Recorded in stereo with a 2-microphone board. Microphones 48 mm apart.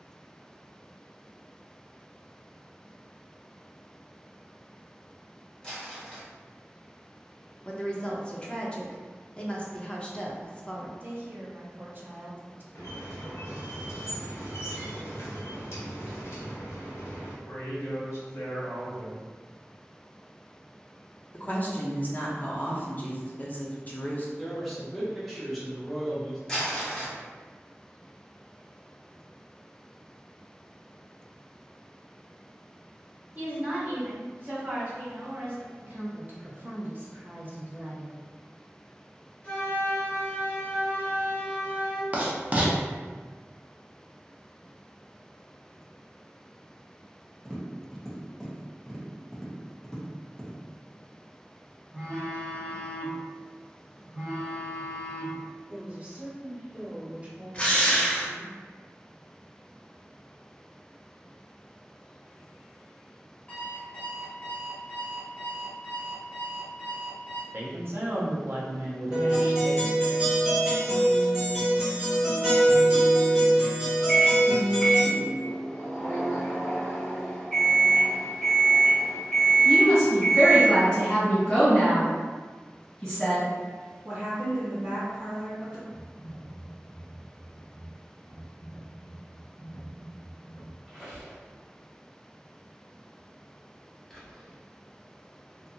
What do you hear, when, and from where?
5.6 s crumpling: 15° left (ahead or behind), 1.1 m
7.7 s a woman speaking: 20° left (ahead or behind), 0.5 m
11.0 s a woman speaking: 40° right (ahead or behind), 0.6 m
12.8 s a squeak: 65° left (ahead or behind), 0.8 m
17.4 s a man speaking: 65° left (ahead or behind), 1.3 m
21.3 s a woman speaking: 35° left (ahead or behind), 0.6 m
24.4 s a man speaking: centre (ahead or behind), 1.1 m
26.5 s crumpling: 15° left (ahead or behind), 1.8 m
33.4 s a woman speaking: 40° right (ahead or behind), 1.4 m
35.8 s a woman speaking: 45° right (ahead or behind), 0.6 m
39.4 s a flute: 30° left (ahead or behind), 0.8 m
42.1 s writing: 30° right (ahead or behind), 0.5 m
47.5 s tapping: 5° left (ahead or behind), 0.7 m
51.9 s a phone buzzing: centre (ahead or behind), 1.7 m
55.7 s a woman speaking: 25° right (ahead or behind), 0.7 m
57.5 s a drill: 20° left (ahead or behind), 0.6 m
63.5 s an alarm clock: 25° left (ahead or behind), 0.9 m
67.5 s a man speaking: 55° right (ahead or behind), 0.6 m
69.1 s a guitar: 15° right (ahead or behind), 1.1 m
74.1 s a microwave: 15° left (ahead or behind), 1.8 m
79.7 s a woman speaking: 15° left (ahead or behind), 1.9 m
84.0 s a woman speaking: 35° right (ahead or behind), 1.0 m
85.9 s typing on a keyboard: 40° left (ahead or behind), 1.0 m
90.9 s a squeak: 15° right (ahead or behind), 1.5 m
94.1 s whispering: 15° left (ahead or behind), 0.7 m